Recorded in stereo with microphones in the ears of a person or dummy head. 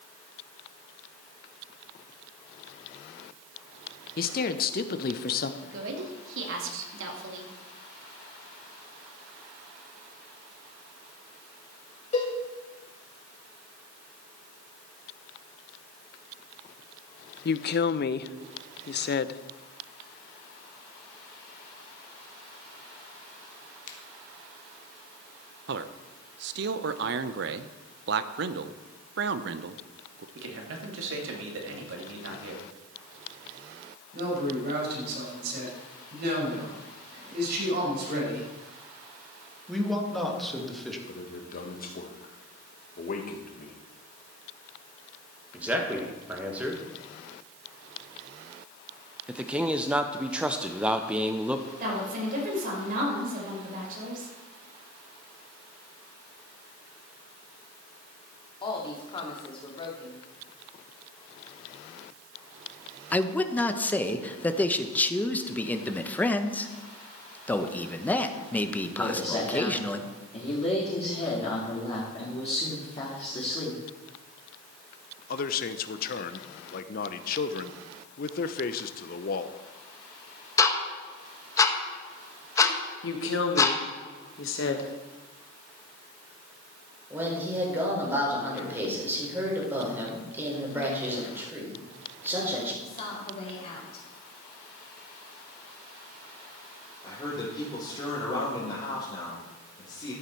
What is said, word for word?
He stared stupidly for some... Good? He asked doubtfully. You kill me, he said. Color. Steel or iron gray, black brindle, brown brindle. He can have nothing to say to me that anybody need not hear. Melbury roused himself and said, No, no. Is she almost ready? We want not, said the fish, but it had done its work. Awakened me. Exactly, I answered. If the king is not to be trusted without being looked... Thou wilt sing a different song now, said one of the bachelors. All these promises were broken. I would not say that they should choose to be intimate friends, though even that may be possible occasionally. Down, and he laid his head on her lap and was soon fast asleep. Other saints were turned, like naughty children, with their faces to the wall. You kill me, he said. When he had gone about a hundred paces, he heard above him, in the branches of a tree, such a sought the way out. I heard the people stirring around in the house now, and see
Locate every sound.
4.2 s a man speaking: 40° left (ahead or behind), 0.7 m
5.6 s a woman speaking: 75° right (ahead or behind), 2.5 m
12.1 s a cowbell: 40° left (ahead or behind), 3.5 m
17.4 s a woman speaking: 55° left (ahead or behind), 0.5 m
23.9 s a finger snap: 45° left (ahead or behind), 2.0 m
25.7 s a man speaking: 60° right (ahead or behind), 0.6 m
30.4 s a man speaking: 75° right (ahead or behind), 2.5 m
34.1 s a man speaking: 60° right (ahead or behind), 5.5 m
39.7 s a man speaking: centre (ahead or behind), 2.0 m
41.1 s a man speaking: 45° left (ahead or behind), 1.7 m
45.5 s a man speaking: 10° right (ahead or behind), 1.5 m
49.3 s a man speaking: 5° right (ahead or behind), 0.6 m
51.8 s a woman speaking: 50° right (ahead or behind), 5 m
58.6 s a woman speaking: 30° left (ahead or behind), 2.5 m
63.1 s a man speaking: 10° left (ahead or behind), 1.0 m
69.0 s a man speaking: 35° left (ahead or behind), 2.5 m
75.3 s a man speaking: 45° left (ahead or behind), 0.8 m
80.6 s ticking: 15° left (ahead or behind), 1.8 m
83.0 s a woman speaking: 65° left (ahead or behind), 1.7 m
87.1 s a man speaking: 15° right (ahead or behind), 4.5 m
92.8 s a woman speaking: 35° left (ahead or behind), 4.5 m
97.0 s a man speaking: 25° left (ahead or behind), 3.5 m